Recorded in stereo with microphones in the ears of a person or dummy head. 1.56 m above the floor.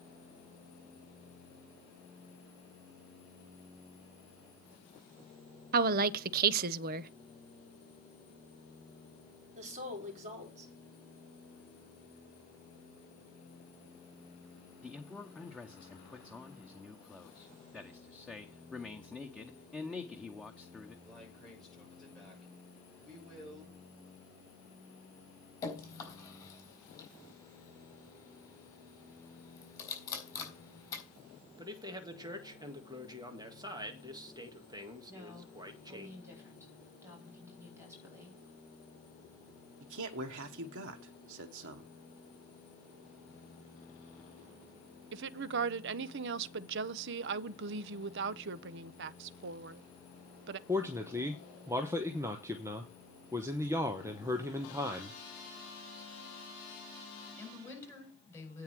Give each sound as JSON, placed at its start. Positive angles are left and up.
{"t": 5.7, "sound": "a woman speaking", "side_deg": -50, "distance_m": 0.6}
{"t": 9.6, "sound": "a woman speaking", "side_deg": -40, "distance_m": 3.5}
{"t": 14.8, "sound": "a man speaking", "side_deg": 5, "distance_m": 0.8}
{"t": 21.1, "sound": "a man speaking", "side_deg": 0, "distance_m": 6.5}
{"t": 25.6, "sound": "dripping", "side_deg": 20, "distance_m": 4.0}
{"t": 31.6, "sound": "a man speaking", "side_deg": -20, "distance_m": 1.9}
{"t": 35.1, "sound": "a woman speaking", "side_deg": -15, "distance_m": 4.5}
{"t": 39.8, "sound": "a man speaking", "side_deg": -65, "distance_m": 1.1}
{"t": 45.1, "sound": "a woman speaking", "side_deg": -65, "distance_m": 0.6}
{"t": 50.7, "sound": "a man speaking", "side_deg": -15, "distance_m": 0.9}
{"t": 57.4, "sound": "a woman speaking", "side_deg": 15, "distance_m": 7.0}